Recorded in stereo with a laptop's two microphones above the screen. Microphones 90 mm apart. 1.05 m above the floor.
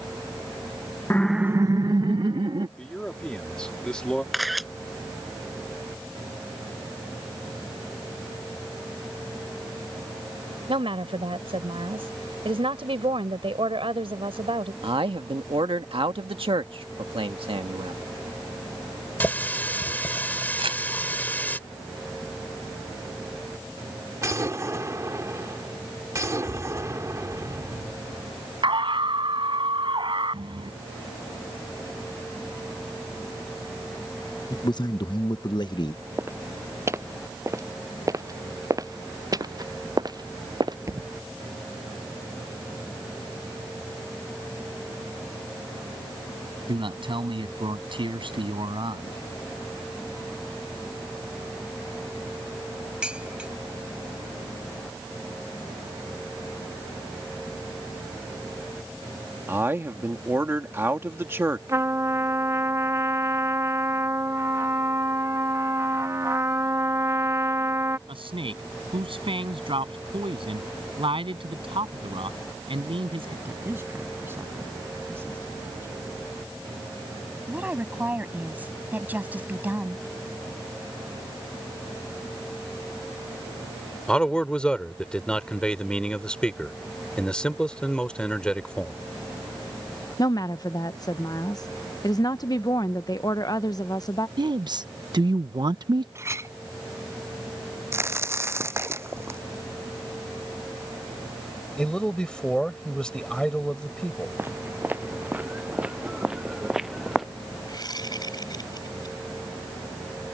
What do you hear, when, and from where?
1.1 s laughter: 25° left (ahead or behind); by 2.7 s 65° right (ahead or behind)
2.8 s a man speaking: 10° left (ahead or behind)
4.3 s a camera shutter: centre (ahead or behind)
10.7 s a woman speaking: 85° right
14.8 s a man speaking: 80° right
19.2 s a running tap: 20° left (ahead or behind)
20.6 s crumpling: 70° right (ahead or behind)
24.2 s an explosion: 35° right (ahead or behind)
28.6 s a scream: 65° right (ahead or behind)
34.5 s a man speaking: 55° left (ahead or behind)
36.2 s footsteps: 25° right (ahead or behind); by 40.8 s 50° right (ahead or behind)
40.9 s a thud: 40° right (ahead or behind)
46.7 s a man speaking: 65° right (ahead or behind)
53.0 s dishes clattering: 10° right (ahead or behind)
59.5 s a man speaking: 25° right (ahead or behind)
61.7 s a trumpet: 35° right (ahead or behind)
68.1 s a man speaking: 75° right (ahead or behind)
73.5 s a woman speaking: 25° right (ahead or behind)
77.5 s a woman speaking: 20° right (ahead or behind)
84.1 s a man speaking: 10° left (ahead or behind)
90.2 s a woman speaking: 45° left (ahead or behind)
94.4 s a woman speaking: 50° right (ahead or behind)
96.2 s a clink: 30° right (ahead or behind)
97.9 s a crack: 25° right (ahead or behind)
101.8 s a man speaking: 10° left (ahead or behind)
104.4 s footsteps: 25° right (ahead or behind); by 107.3 s centre (ahead or behind)
107.7 s a whoosh: 45° left (ahead or behind)